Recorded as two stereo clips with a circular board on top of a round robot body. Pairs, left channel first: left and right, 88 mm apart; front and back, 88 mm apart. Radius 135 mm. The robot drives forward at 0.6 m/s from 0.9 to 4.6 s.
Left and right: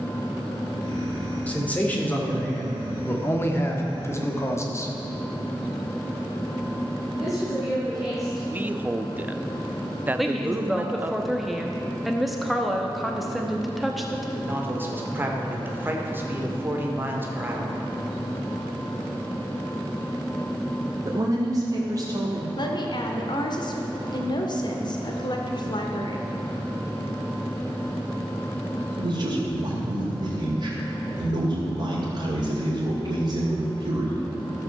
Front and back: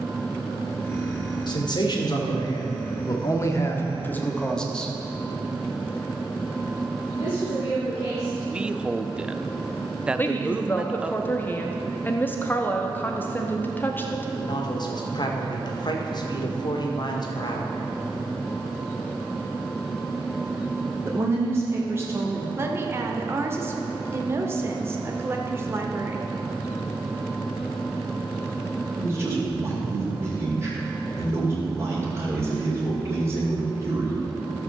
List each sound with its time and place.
1.5 s a man speaking: 20° left, 2.5 m; by 5.0 s 75° left, 1.4 m
7.2 s a woman speaking: 40° left, 3.5 m
8.5 s a man speaking: 120° right, 0.7 m
10.2 s a woman speaking: straight ahead, 1.1 m
14.3 s a man speaking: 25° right, 1.9 m
21.1 s a woman speaking: 125° right, 1.9 m
22.6 s a woman speaking: 120° left, 1.6 m
29.0 s a man speaking: 120° right, 2.5 m